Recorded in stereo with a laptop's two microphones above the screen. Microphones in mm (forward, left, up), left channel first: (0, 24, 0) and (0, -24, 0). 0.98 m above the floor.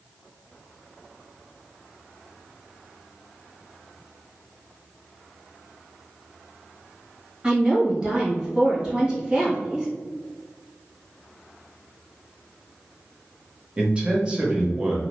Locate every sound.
7.4 s a woman speaking: 25° right (ahead or behind), 1.2 m
13.8 s a man speaking: 25° right (ahead or behind), 1.0 m